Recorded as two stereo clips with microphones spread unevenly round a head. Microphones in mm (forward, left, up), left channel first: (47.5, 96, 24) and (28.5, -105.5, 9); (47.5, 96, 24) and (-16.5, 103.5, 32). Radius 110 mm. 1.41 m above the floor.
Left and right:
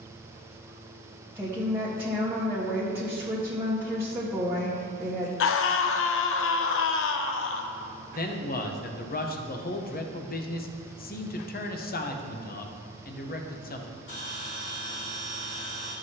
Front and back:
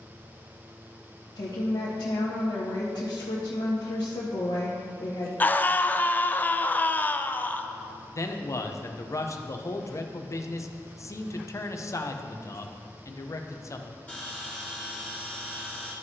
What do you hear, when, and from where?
1.4 s a woman speaking: 15° right, 1.2 m
5.4 s a scream: 60° left, 0.7 m
8.2 s a man speaking: 40° left, 0.9 m
14.1 s a bell: 65° left, 2.5 m